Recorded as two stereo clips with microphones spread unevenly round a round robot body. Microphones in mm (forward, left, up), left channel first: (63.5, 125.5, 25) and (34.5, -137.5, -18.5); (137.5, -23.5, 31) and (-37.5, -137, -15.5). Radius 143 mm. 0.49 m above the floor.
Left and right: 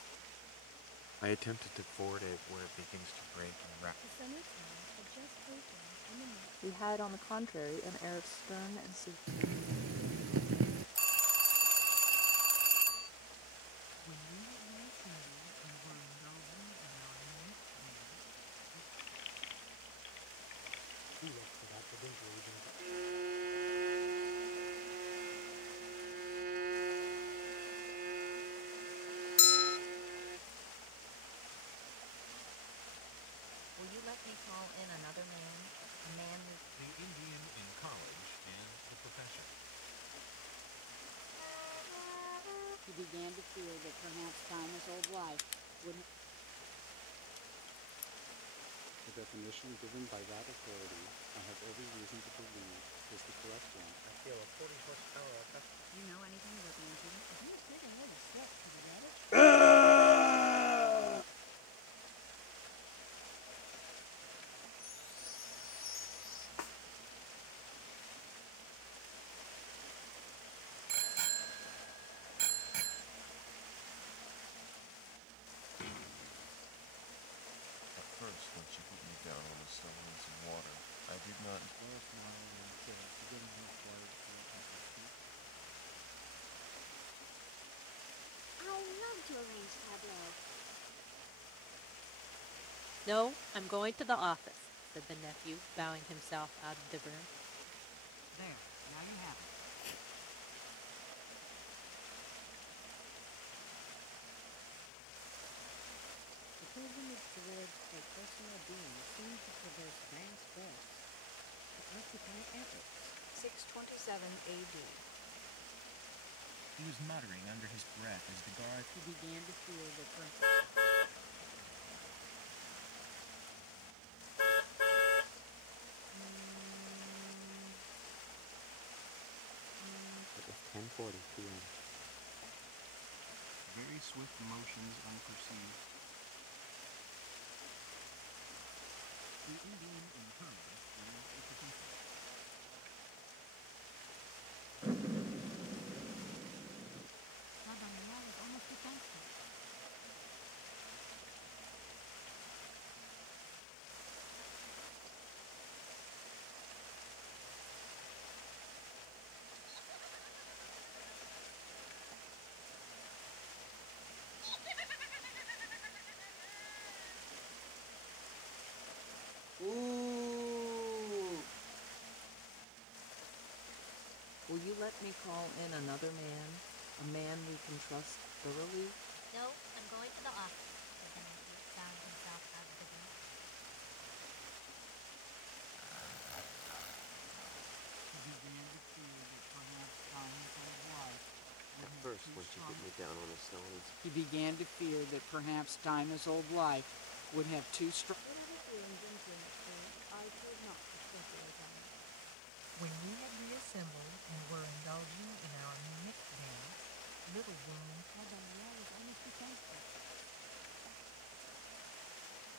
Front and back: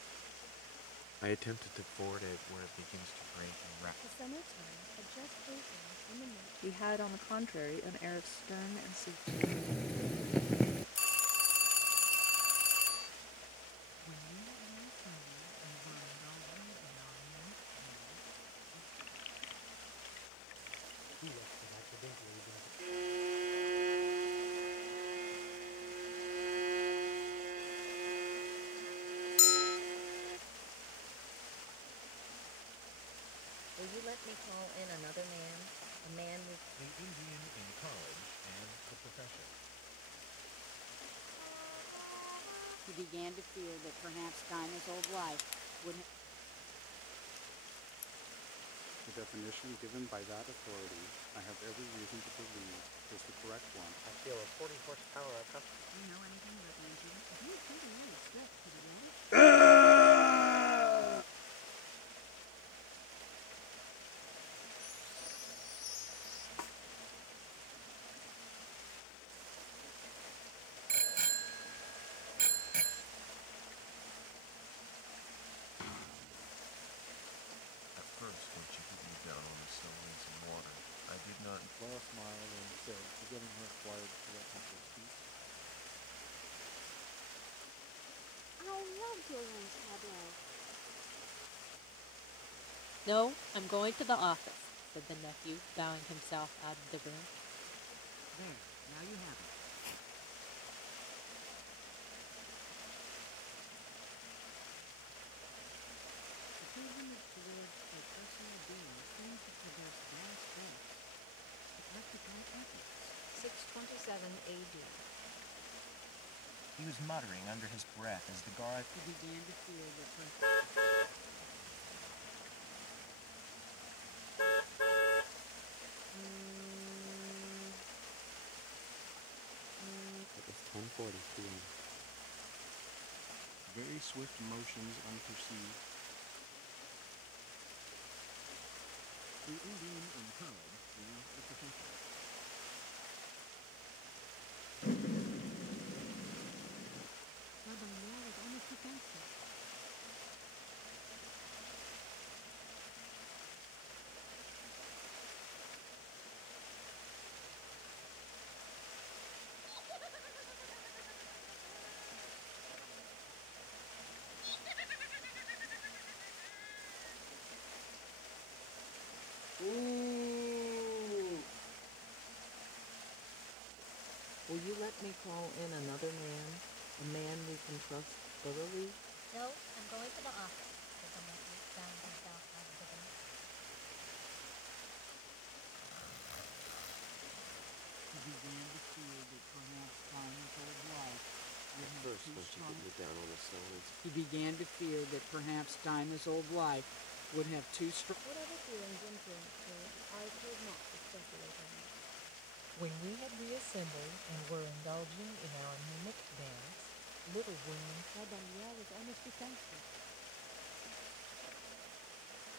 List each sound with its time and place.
1.2 s a man speaking: 65° left; by 3.9 s 55° left
4.0 s a woman speaking: 35° right
6.6 s a woman speaking: straight ahead
9.3 s boiling: 50° right
10.9 s a phone ringing: 5° left
14.0 s a woman speaking: 45° left
18.9 s keys jangling: 70° left
21.2 s a man speaking: 65° left
22.8 s a violin: 135° right
29.4 s a bell: 55° left
33.8 s a woman speaking: 115° right
36.8 s a man speaking: 100° left
41.4 s a flute: 65° left
42.9 s a woman speaking: 80° right
45.0 s crushing: 40° left
49.1 s a man speaking: 105° right
54.0 s a man speaking: 60° right
55.9 s a woman speaking: straight ahead
57.3 s a man speaking: 75° left
59.3 s a shout: 20° left
64.8 s a chime: 40° left
66.6 s a snare drum: 50° left
70.9 s a bicycle bell: 95° right
75.8 s dishes clattering: 30° left
78.0 s a man speaking: 30° left
81.8 s a man speaking: 60° right
88.6 s a woman speaking: 120° left
93.1 s a woman speaking: 35° right
98.3 s a man speaking: 85° left
99.8 s chopping: 50° left
106.6 s a woman speaking: 25° left
113.3 s a woman speaking: 70° left
116.8 s a man speaking: 45° right
119.0 s a woman speaking: 5° right
120.4 s a car horn: 80° left
126.1 s a phone buzzing: 70° right
130.4 s a man speaking: straight behind
133.7 s a man speaking: 90° right
139.4 s a man speaking: 70° right
144.8 s a door slam: 15° right
147.7 s a woman speaking: 95° left
159.7 s laughter: 60° right
164.4 s laughter: straight ahead
169.6 s a shout: 15° right
174.5 s a woman speaking: 110° left
179.3 s a woman speaking: 115° left
185.7 s a zipper: 5° right
188.1 s a woman speaking: 90° right
191.8 s a man speaking: straight behind
194.0 s a woman speaking: 75° left
198.2 s a woman speaking: 120° left
202.8 s a woman speaking: 90° right
208.1 s a woman speaking: 70° right